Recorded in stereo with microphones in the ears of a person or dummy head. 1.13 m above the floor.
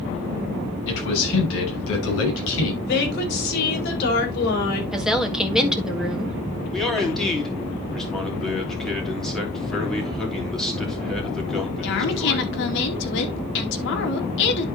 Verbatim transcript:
It was hinted that the late king... They could see the dark line. As Ella came into the room. We are indeed, responded the educated insect, fairly hugging the stiff head of the gump. Jarmy cannot come into it, and tomorrow it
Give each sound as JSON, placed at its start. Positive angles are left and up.
{"t": 0.9, "sound": "a man speaking", "side_deg": 70, "distance_m": 7.0}
{"t": 2.8, "sound": "a woman speaking", "side_deg": 60, "distance_m": 4.0}
{"t": 4.9, "sound": "a woman speaking", "side_deg": -5, "distance_m": 1.5}
{"t": 6.7, "sound": "a man speaking", "side_deg": 5, "distance_m": 3.0}
{"t": 11.8, "sound": "a woman speaking", "side_deg": 65, "distance_m": 2.0}